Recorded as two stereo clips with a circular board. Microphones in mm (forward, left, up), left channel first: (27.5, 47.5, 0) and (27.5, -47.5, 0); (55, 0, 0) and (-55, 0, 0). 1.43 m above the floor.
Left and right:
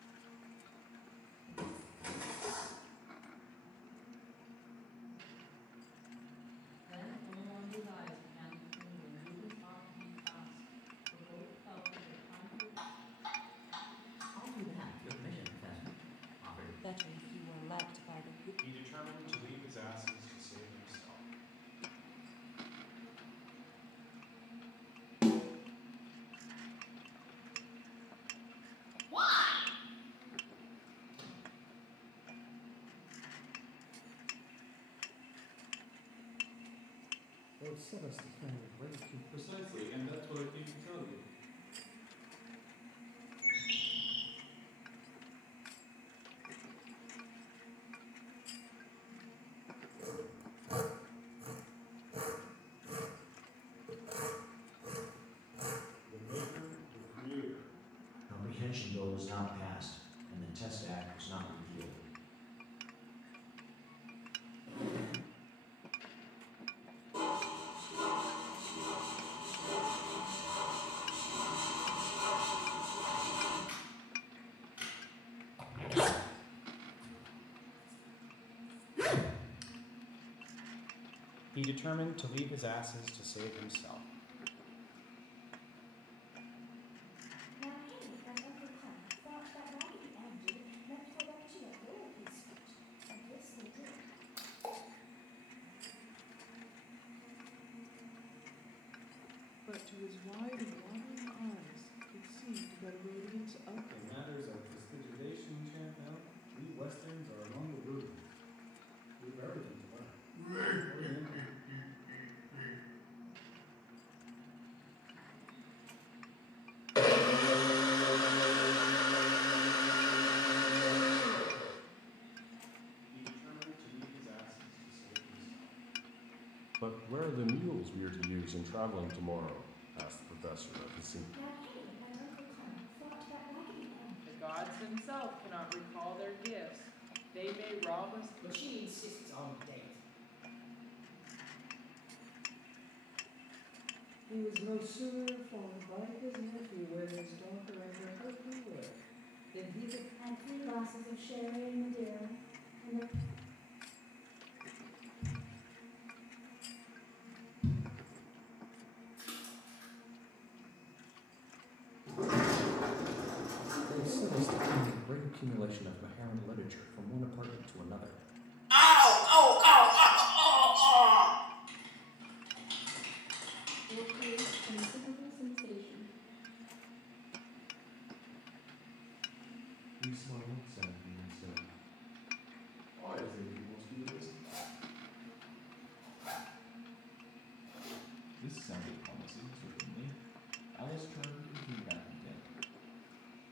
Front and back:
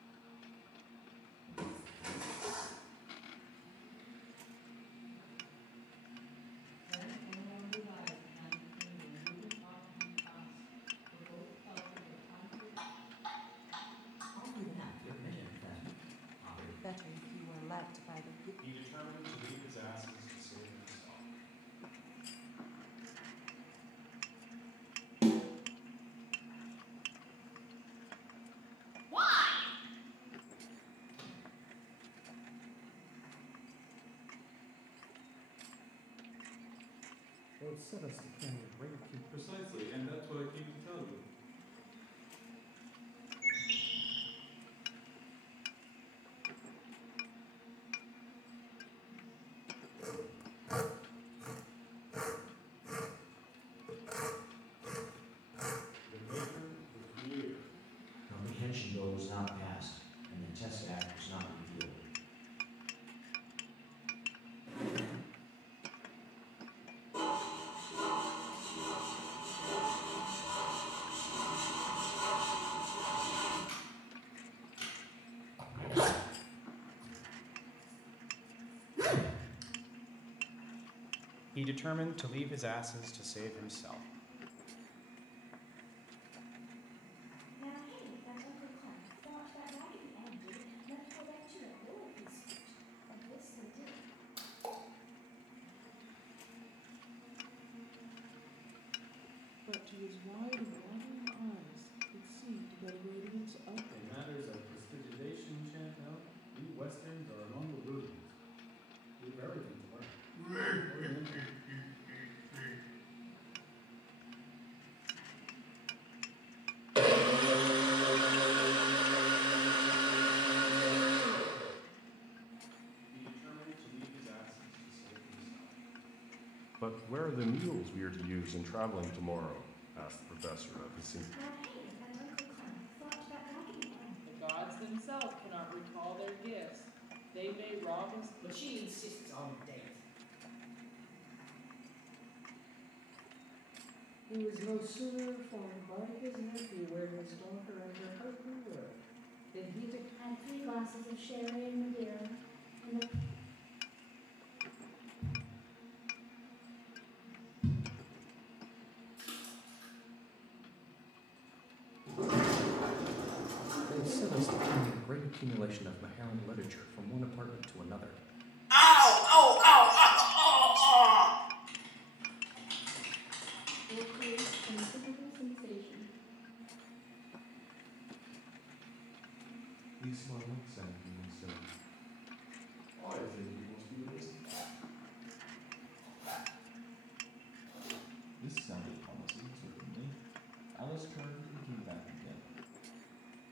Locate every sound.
1.5 s crushing: 120° right, 1.1 m
6.9 s a woman speaking: straight ahead, 3.5 m
12.8 s dripping: 40° right, 3 m
14.3 s a man speaking: straight ahead, 1.7 m
16.8 s a woman speaking: 60° left, 0.5 m
18.6 s a man speaking: 5° right, 2.0 m
25.2 s a snare drum: 170° right, 0.7 m
29.1 s a shout: 105° right, 2.5 m
31.1 s a microwave: 75° right, 0.8 m
37.6 s a man speaking: 110° right, 0.6 m
39.3 s a man speaking: 110° right, 1.5 m
43.4 s a bird: 60° left, 0.6 m
50.0 s sawing: 85° right, 0.5 m
56.1 s a man speaking: 30° right, 2 m
58.3 s a man speaking: 5° right, 1.6 m
64.7 s a drawer: 90° right, 0.7 m
67.1 s dishes clattering: 65° right, 2.5 m
73.7 s a camera shutter: 20° right, 1.7 m
75.6 s a zipper: 170° right, 0.6 m
81.5 s a man speaking: 95° left, 0.5 m
87.6 s a woman speaking: 15° left, 1.3 m
94.4 s a splash: 150° right, 1.1 m
99.7 s a woman speaking: 170° left, 0.6 m
103.9 s a man speaking: 110° right, 1.9 m
110.4 s laughter: 100° right, 1.1 m
117.0 s a blender: 135° left, 0.5 m
123.1 s a man speaking: 75° right, 2.5 m
126.8 s a man speaking: 80° right, 0.5 m
131.3 s a woman speaking: 80° right, 3.5 m
134.3 s a woman speaking: 165° right, 0.8 m
138.4 s a man speaking: 70° right, 3 m
144.3 s a woman speaking: 70° right, 1.9 m
150.2 s a woman speaking: 95° right, 2 m
153.1 s a thud: 95° right, 3.5 m
159.2 s a splash: 30° right, 1.8 m
162.1 s a sliding door: 145° right, 0.9 m
163.9 s a man speaking: 90° right, 0.9 m
168.7 s a shout: 65° right, 1.0 m
171.7 s writing: 60° right, 2 m
173.9 s a woman speaking: 100° right, 1.7 m
180.0 s a man speaking: 85° right, 0.9 m
183.0 s a man speaking: 15° right, 2 m
184.4 s a zipper: 5° right, 2.5 m
188.4 s a man speaking: 135° left, 0.7 m